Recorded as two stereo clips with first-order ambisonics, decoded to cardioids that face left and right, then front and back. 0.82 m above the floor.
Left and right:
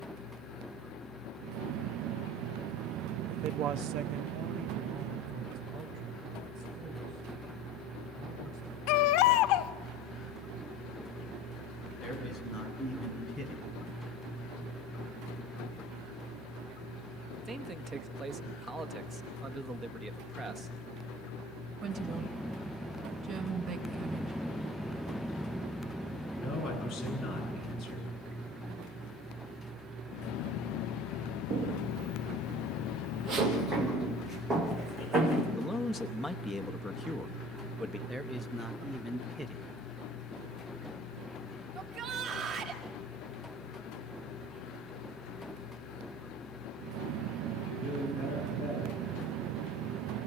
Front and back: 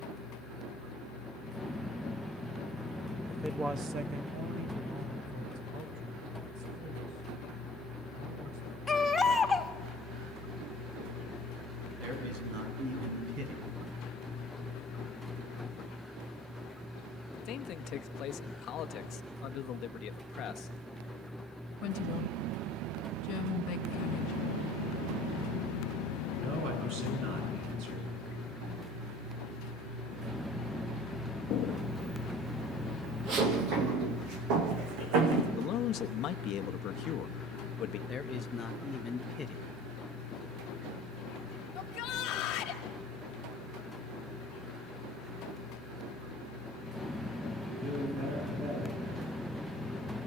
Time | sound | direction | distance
3.3 | a man speaking | 75° right | 0.6 m
8.9 | a baby crying | 80° left | 0.8 m
12.0 | a man speaking | 165° right | 5.5 m
17.4 | a man speaking | 25° right | 1.0 m
21.8 | a woman speaking | 35° right | 3.5 m
26.4 | a man speaking | 175° left | 8 m
31.5 | footsteps | 50° right | 1.8 m
35.6 | a man speaking | straight ahead | 0.8 m
38.1 | a man speaking | 15° right | 0.6 m
41.8 | a shout | 45° right | 4 m
47.7 | a man speaking | 165° left | 10 m